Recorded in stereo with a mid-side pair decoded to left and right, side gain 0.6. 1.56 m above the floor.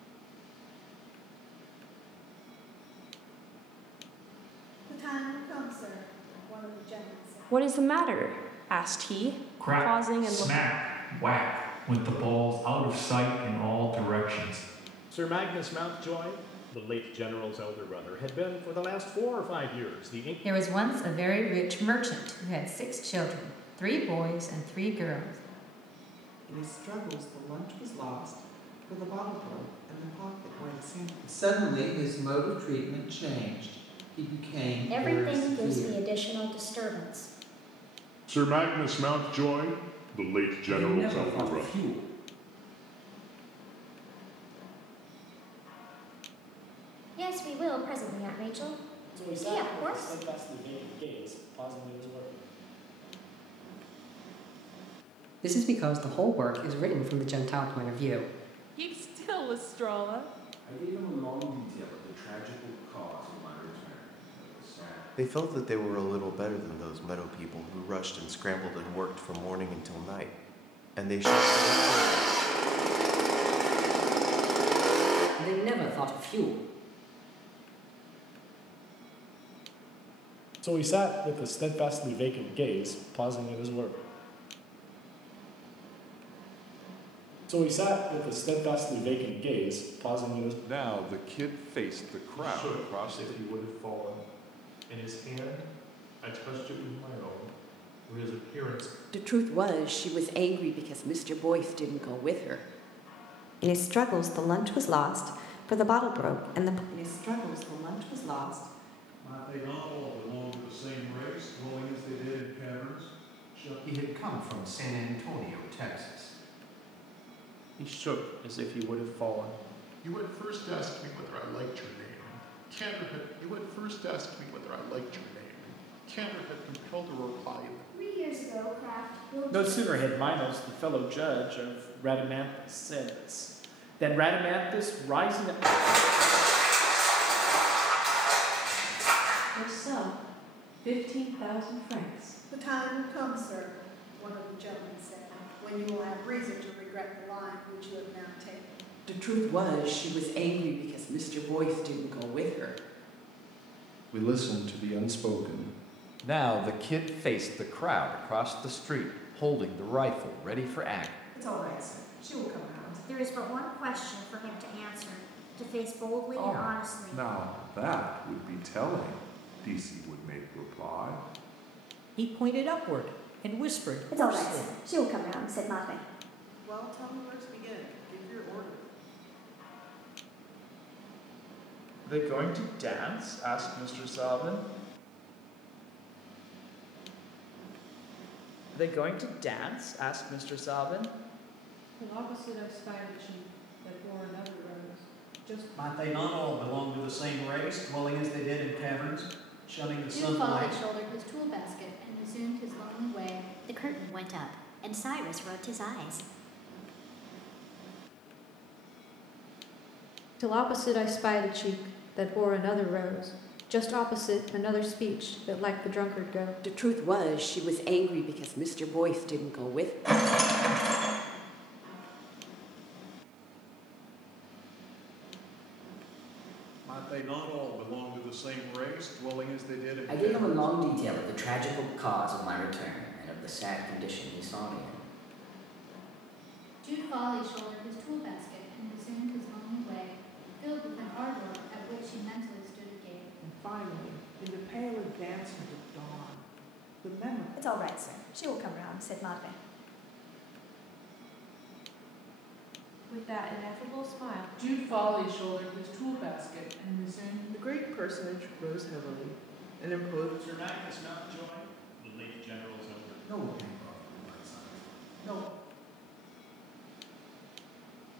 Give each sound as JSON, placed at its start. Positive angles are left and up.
{"t": 4.9, "sound": "a woman speaking", "azimuth_deg": -50, "distance_m": 1.6}
{"t": 7.5, "sound": "a woman speaking", "azimuth_deg": -40, "distance_m": 0.5}
{"t": 9.6, "sound": "a man speaking", "azimuth_deg": -50, "distance_m": 2.5}
{"t": 15.1, "sound": "a man speaking", "azimuth_deg": 30, "distance_m": 0.5}
{"t": 20.4, "sound": "a woman speaking", "azimuth_deg": -5, "distance_m": 1.0}
{"t": 26.5, "sound": "a woman speaking", "azimuth_deg": -40, "distance_m": 1.5}
{"t": 31.2, "sound": "a woman speaking", "azimuth_deg": -70, "distance_m": 2.5}
{"t": 34.9, "sound": "a woman speaking", "azimuth_deg": -30, "distance_m": 1.5}
{"t": 38.3, "sound": "a man speaking", "azimuth_deg": -30, "distance_m": 0.7}
{"t": 40.7, "sound": "a man speaking", "azimuth_deg": -30, "distance_m": 1.7}
{"t": 47.2, "sound": "a woman speaking", "azimuth_deg": -20, "distance_m": 1.3}
{"t": 49.2, "sound": "a man speaking", "azimuth_deg": -55, "distance_m": 1.6}
{"t": 55.4, "sound": "a man speaking", "azimuth_deg": -40, "distance_m": 0.8}
{"t": 58.8, "sound": "a woman speaking", "azimuth_deg": -60, "distance_m": 0.5}
{"t": 60.6, "sound": "a man speaking", "azimuth_deg": -60, "distance_m": 1.7}
{"t": 65.2, "sound": "a man speaking", "azimuth_deg": 5, "distance_m": 0.8}
{"t": 71.2, "sound": "a drill", "azimuth_deg": -20, "distance_m": 0.9}
{"t": 75.4, "sound": "a man speaking", "azimuth_deg": -35, "distance_m": 1.2}
{"t": 80.6, "sound": "a man speaking", "azimuth_deg": 10, "distance_m": 0.7}
{"t": 87.5, "sound": "a man speaking", "azimuth_deg": -60, "distance_m": 1.3}
{"t": 90.6, "sound": "a man speaking", "azimuth_deg": -35, "distance_m": 0.6}
{"t": 92.3, "sound": "a man speaking", "azimuth_deg": -50, "distance_m": 1.9}
{"t": 99.1, "sound": "a woman speaking", "azimuth_deg": -40, "distance_m": 0.6}
{"t": 103.6, "sound": "a woman speaking", "azimuth_deg": 50, "distance_m": 0.5}
{"t": 106.9, "sound": "a woman speaking", "azimuth_deg": -45, "distance_m": 1.9}
{"t": 109.2, "sound": "a man speaking", "azimuth_deg": -65, "distance_m": 3.0}
{"t": 113.8, "sound": "a man speaking", "azimuth_deg": -60, "distance_m": 2.5}
{"t": 117.8, "sound": "a man speaking", "azimuth_deg": -40, "distance_m": 0.8}
{"t": 120.0, "sound": "a man speaking", "azimuth_deg": -35, "distance_m": 2.5}
{"t": 123.4, "sound": "a man speaking", "azimuth_deg": -65, "distance_m": 0.8}
{"t": 127.9, "sound": "a woman speaking", "azimuth_deg": -65, "distance_m": 1.6}
{"t": 129.5, "sound": "a man speaking", "azimuth_deg": -45, "distance_m": 0.8}
{"t": 135.6, "sound": "crushing", "azimuth_deg": -50, "distance_m": 1.9}
{"t": 139.5, "sound": "a woman speaking", "azimuth_deg": -65, "distance_m": 1.5}
{"t": 142.5, "sound": "a woman speaking", "azimuth_deg": -55, "distance_m": 2.0}
{"t": 149.1, "sound": "a woman speaking", "azimuth_deg": -60, "distance_m": 1.3}
{"t": 154.1, "sound": "a man speaking", "azimuth_deg": -60, "distance_m": 1.0}
{"t": 156.2, "sound": "a man speaking", "azimuth_deg": 5, "distance_m": 0.8}
{"t": 161.3, "sound": "a woman speaking", "azimuth_deg": -35, "distance_m": 2.5}
{"t": 163.1, "sound": "a woman speaking", "azimuth_deg": -15, "distance_m": 1.5}
{"t": 166.4, "sound": "a man speaking", "azimuth_deg": -45, "distance_m": 0.9}
{"t": 172.2, "sound": "a man speaking", "azimuth_deg": -55, "distance_m": 0.5}
{"t": 174.1, "sound": "a woman speaking", "azimuth_deg": -35, "distance_m": 0.8}
{"t": 176.7, "sound": "a woman speaking", "azimuth_deg": -50, "distance_m": 1.4}
{"t": 182.1, "sound": "a woman speaking", "azimuth_deg": -20, "distance_m": 1.3}
{"t": 188.8, "sound": "a woman speaking", "azimuth_deg": 65, "distance_m": 0.5}
{"t": 192.0, "sound": "a woman speaking", "azimuth_deg": -70, "distance_m": 0.8}
{"t": 195.8, "sound": "a man speaking", "azimuth_deg": -65, "distance_m": 3.0}
{"t": 200.1, "sound": "a woman speaking", "azimuth_deg": -45, "distance_m": 1.5}
{"t": 203.7, "sound": "a woman speaking", "azimuth_deg": -25, "distance_m": 0.9}
{"t": 210.4, "sound": "a woman speaking", "azimuth_deg": 45, "distance_m": 0.5}
{"t": 216.6, "sound": "a woman speaking", "azimuth_deg": -10, "distance_m": 0.6}
{"t": 220.1, "sound": "a rattle", "azimuth_deg": -15, "distance_m": 0.9}
{"t": 226.8, "sound": "a man speaking", "azimuth_deg": -65, "distance_m": 1.1}
{"t": 230.1, "sound": "a man speaking", "azimuth_deg": -50, "distance_m": 2.0}
{"t": 236.8, "sound": "a woman speaking", "azimuth_deg": -55, "distance_m": 2.5}
{"t": 243.4, "sound": "a woman speaking", "azimuth_deg": -30, "distance_m": 0.9}
{"t": 247.6, "sound": "a woman speaking", "azimuth_deg": 65, "distance_m": 0.7}
{"t": 253.1, "sound": "a woman speaking", "azimuth_deg": -20, "distance_m": 1.4}
{"t": 254.6, "sound": "a woman speaking", "azimuth_deg": -50, "distance_m": 1.5}
{"t": 257.5, "sound": "a woman speaking", "azimuth_deg": -30, "distance_m": 1.0}
{"t": 260.4, "sound": "a man speaking", "azimuth_deg": -30, "distance_m": 2.0}
{"t": 263.2, "sound": "a man speaking", "azimuth_deg": -60, "distance_m": 2.5}